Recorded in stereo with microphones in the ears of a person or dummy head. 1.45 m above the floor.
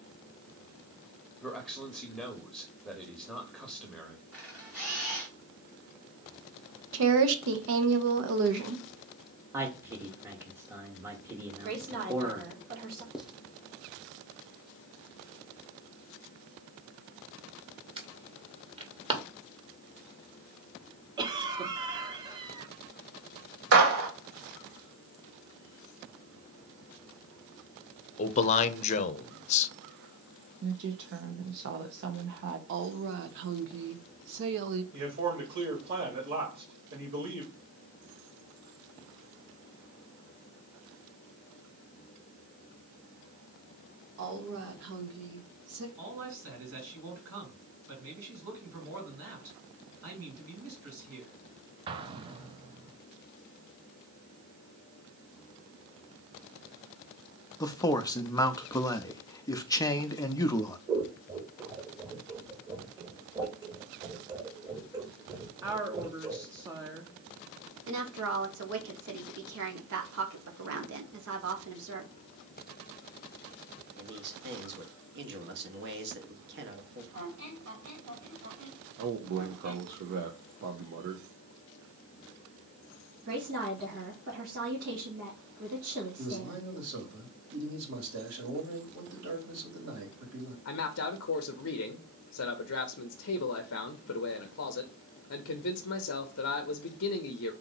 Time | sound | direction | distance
1.4 | a man speaking | 5° right (ahead or behind) | 0.9 m
4.3 | a camera shutter | 10° right (ahead or behind) | 1.0 m
6.9 | a woman speaking | 75° right (ahead or behind) | 0.8 m
9.5 | a man speaking | 10° right (ahead or behind) | 1.0 m
11.6 | a woman speaking | 55° right (ahead or behind) | 1.5 m
13.1 | writing | 5° left (ahead or behind) | 0.6 m
18.0 | an alarm | 30° right (ahead or behind) | 1.4 m
21.2 | a cough | 20° right (ahead or behind) | 1.1 m
23.7 | a gunshot | 70° right (ahead or behind) | 1.5 m
28.2 | a man speaking | 45° left (ahead or behind) | 0.6 m
30.6 | a woman speaking | 60° right (ahead or behind) | 0.7 m
32.7 | a woman speaking | 70° right (ahead or behind) | 0.7 m
34.9 | a man speaking | 80° right | 2.5 m
44.2 | a woman speaking | 75° right (ahead or behind) | 1.3 m
46.0 | a man speaking | 75° right (ahead or behind) | 3 m
51.9 | an explosion | 25° right (ahead or behind) | 0.6 m
57.6 | a man speaking | 15° left (ahead or behind) | 0.5 m
60.9 | scissors | 25° right (ahead or behind) | 1.0 m
65.6 | a woman speaking | 20° right (ahead or behind) | 0.6 m
67.9 | a woman speaking | 70° right (ahead or behind) | 1.2 m
74.0 | a man speaking | 55° right (ahead or behind) | 1.4 m
77.1 | a squeak | 75° right (ahead or behind) | 3 m
79.0 | a man speaking | 60° right (ahead or behind) | 0.6 m
83.3 | a woman speaking | 80° right | 1.8 m
86.2 | a man speaking | 85° right | 3 m
90.7 | a man speaking | 50° left (ahead or behind) | 0.6 m